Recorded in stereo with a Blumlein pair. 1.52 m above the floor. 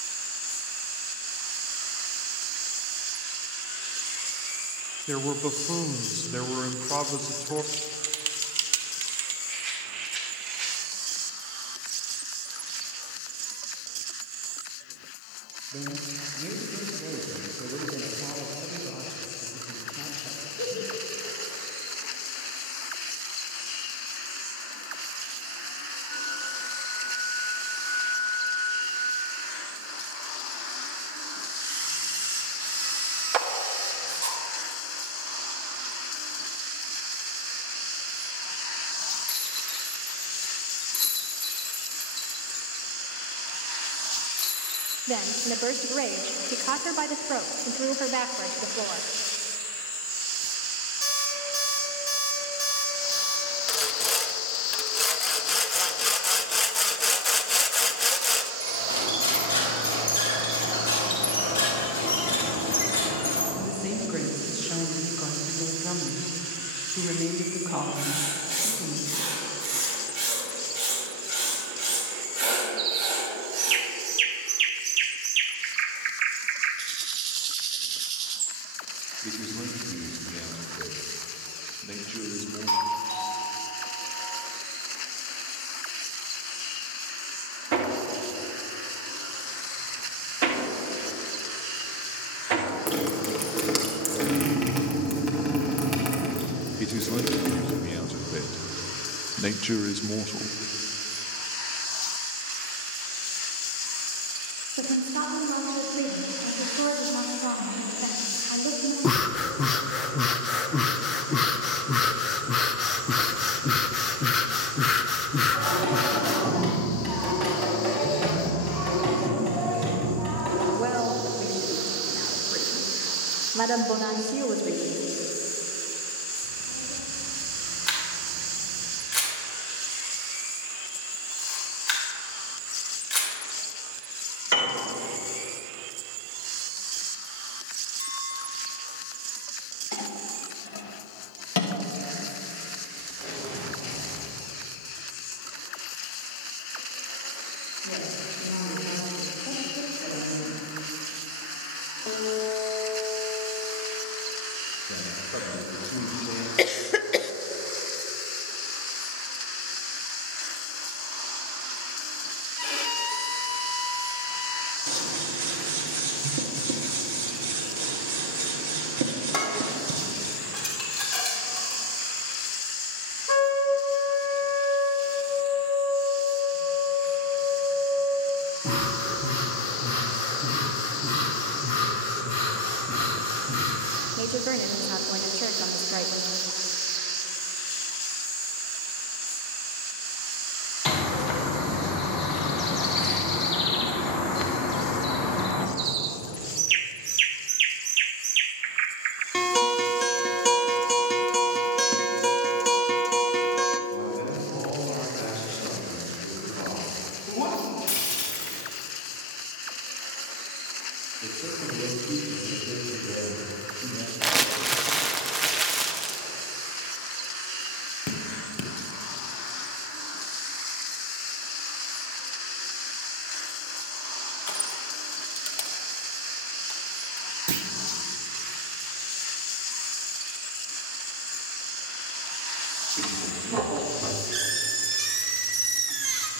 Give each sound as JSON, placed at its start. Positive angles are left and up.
{"t": 5.1, "sound": "a man speaking", "azimuth_deg": -5, "distance_m": 0.7}
{"t": 7.7, "sound": "typing on a keyboard", "azimuth_deg": -55, "distance_m": 0.6}
{"t": 9.5, "sound": "a rattle", "azimuth_deg": -30, "distance_m": 3.0}
{"t": 15.7, "sound": "a man speaking", "azimuth_deg": -25, "distance_m": 1.4}
{"t": 20.6, "sound": "a giggle", "azimuth_deg": 65, "distance_m": 0.9}
{"t": 26.1, "sound": "a flute", "azimuth_deg": 40, "distance_m": 2.5}
{"t": 31.6, "sound": "a camera shutter", "azimuth_deg": -70, "distance_m": 1.3}
{"t": 33.3, "sound": "a clap", "azimuth_deg": -35, "distance_m": 1.0}
{"t": 39.3, "sound": "a rattle", "azimuth_deg": 25, "distance_m": 0.8}
{"t": 45.1, "sound": "a woman speaking", "azimuth_deg": -50, "distance_m": 0.6}
{"t": 51.0, "sound": "an alarm clock", "azimuth_deg": -70, "distance_m": 3.5}
{"t": 53.7, "sound": "sawing", "azimuth_deg": 10, "distance_m": 0.7}
{"t": 58.6, "sound": "cutlery clinking", "azimuth_deg": 60, "distance_m": 3.5}
{"t": 63.5, "sound": "a woman speaking", "azimuth_deg": 5, "distance_m": 2.0}
{"t": 68.0, "sound": "writing", "azimuth_deg": -50, "distance_m": 3.0}
{"t": 72.8, "sound": "a bird", "azimuth_deg": -40, "distance_m": 0.9}
{"t": 79.2, "sound": "a man speaking", "azimuth_deg": -20, "distance_m": 1.6}
{"t": 82.7, "sound": "a doorbell", "azimuth_deg": 60, "distance_m": 4.0}
{"t": 87.7, "sound": "hammering", "azimuth_deg": -55, "distance_m": 1.4}
{"t": 92.9, "sound": "dripping", "azimuth_deg": -10, "distance_m": 2.0}
{"t": 96.8, "sound": "a man speaking", "azimuth_deg": 0, "distance_m": 0.5}
{"t": 104.8, "sound": "a woman speaking", "azimuth_deg": -70, "distance_m": 0.8}
{"t": 109.0, "sound": "breathing", "azimuth_deg": 25, "distance_m": 0.9}
{"t": 115.5, "sound": "singing", "azimuth_deg": -45, "distance_m": 3.0}
{"t": 120.8, "sound": "a woman speaking", "azimuth_deg": -40, "distance_m": 1.4}
{"t": 126.4, "sound": "a child speaking", "azimuth_deg": -65, "distance_m": 1.2}
{"t": 127.9, "sound": "a camera shutter", "azimuth_deg": 15, "distance_m": 3.0}
{"t": 134.5, "sound": "a piano", "azimuth_deg": -70, "distance_m": 3.5}
{"t": 138.0, "sound": "a clink", "azimuth_deg": 70, "distance_m": 1.5}
{"t": 139.9, "sound": "a clink", "azimuth_deg": 60, "distance_m": 1.4}
{"t": 143.0, "sound": "tape being pulled", "azimuth_deg": -55, "distance_m": 3.5}
{"t": 147.8, "sound": "a woman speaking", "azimuth_deg": 55, "distance_m": 4.0}
{"t": 152.1, "sound": "a guitar", "azimuth_deg": 35, "distance_m": 1.2}
{"t": 154.9, "sound": "a man speaking", "azimuth_deg": 60, "distance_m": 1.3}
{"t": 156.6, "sound": "a cough", "azimuth_deg": 25, "distance_m": 0.5}
{"t": 162.6, "sound": "a violin", "azimuth_deg": 40, "distance_m": 1.0}
{"t": 164.9, "sound": "scissors", "azimuth_deg": -60, "distance_m": 0.9}
{"t": 169.3, "sound": "dishes clattering", "azimuth_deg": 20, "distance_m": 3.0}
{"t": 173.3, "sound": "a trumpet", "azimuth_deg": 50, "distance_m": 2.0}
{"t": 178.6, "sound": "breathing", "azimuth_deg": 45, "distance_m": 4.0}
{"t": 184.2, "sound": "a woman speaking", "azimuth_deg": -55, "distance_m": 0.7}
{"t": 190.8, "sound": "a bird", "azimuth_deg": 35, "distance_m": 1.5}
{"t": 195.8, "sound": "a bird", "azimuth_deg": -45, "distance_m": 0.6}
{"t": 199.3, "sound": "a guitar", "azimuth_deg": 0, "distance_m": 0.8}
{"t": 203.9, "sound": "a man speaking", "azimuth_deg": 50, "distance_m": 4.5}
{"t": 207.3, "sound": "breaking glass", "azimuth_deg": 45, "distance_m": 1.9}
{"t": 211.2, "sound": "a man speaking", "azimuth_deg": -5, "distance_m": 3.0}
{"t": 214.2, "sound": "crumpling", "azimuth_deg": -10, "distance_m": 1.0}
{"t": 218.1, "sound": "dripping", "azimuth_deg": 40, "distance_m": 1.2}
{"t": 224.5, "sound": "crushing", "azimuth_deg": 55, "distance_m": 1.2}
{"t": 227.5, "sound": "a clunk", "azimuth_deg": -60, "distance_m": 0.6}
{"t": 233.0, "sound": "a squeak", "azimuth_deg": -35, "distance_m": 1.4}